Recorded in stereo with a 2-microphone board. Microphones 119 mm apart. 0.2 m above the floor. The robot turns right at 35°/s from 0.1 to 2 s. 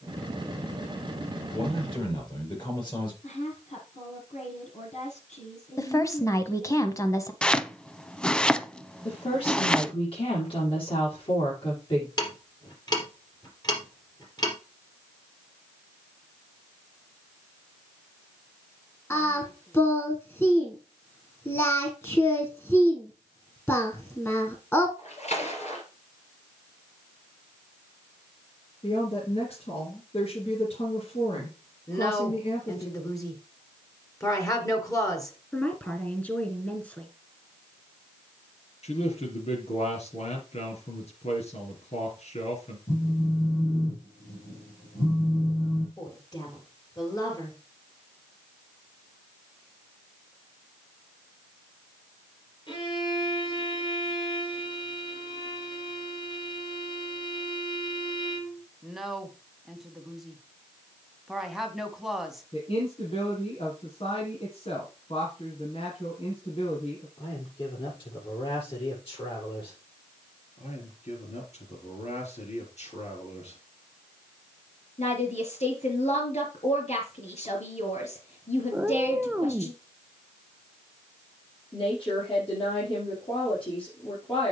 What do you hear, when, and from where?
1.5 s a man speaking: 55° left (ahead or behind), 5 m; by 3.1 s 40° left (ahead or behind), 5 m
3.2 s a woman speaking: 75° left (ahead or behind), 6 m
5.8 s a woman speaking: 25° left (ahead or behind), 1.1 m
7.4 s chopping: 5° left (ahead or behind), 0.5 m
9.1 s a woman speaking: 50° left (ahead or behind), 6 m
12.2 s ticking: 35° left (ahead or behind), 3.5 m
19.1 s singing: 20° left (ahead or behind), 2.5 m
25.0 s a splash: 65° left (ahead or behind), 3.5 m
28.8 s a woman speaking: 60° left (ahead or behind), 3 m
31.9 s a woman speaking: 25° left (ahead or behind), 3 m
35.5 s a woman speaking: 15° left (ahead or behind), 3 m
38.8 s a man speaking: 65° left (ahead or behind), 4 m
42.9 s a phone buzzing: 85° left, 5 m
46.0 s a woman speaking: 35° left (ahead or behind), 3.5 m
52.7 s a violin: 45° left (ahead or behind), 2.5 m
58.8 s a woman speaking: centre (ahead or behind), 1.7 m
62.5 s a man speaking: 55° left (ahead or behind), 3 m
67.2 s a man speaking: 50° left (ahead or behind), 6.5 m
70.6 s a man speaking: 70° left (ahead or behind), 4.5 m
75.0 s a woman speaking: 70° left (ahead or behind), 4.5 m
78.7 s a cat meowing: 10° right (ahead or behind), 0.7 m
81.7 s a woman speaking: 45° left (ahead or behind), 4.5 m